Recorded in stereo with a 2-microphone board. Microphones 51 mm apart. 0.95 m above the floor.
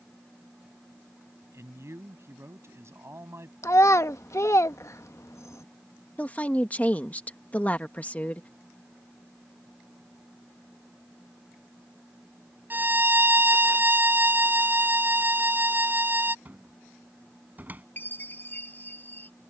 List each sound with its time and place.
1.5 s a man speaking: 60° right (ahead or behind)
3.6 s a child speaking: 70° left (ahead or behind)
6.2 s a woman speaking: 30° left (ahead or behind)
12.7 s a violin: 40° right (ahead or behind)
16.4 s a cupboard door: 35° right (ahead or behind)
18.0 s a chime: 40° left (ahead or behind)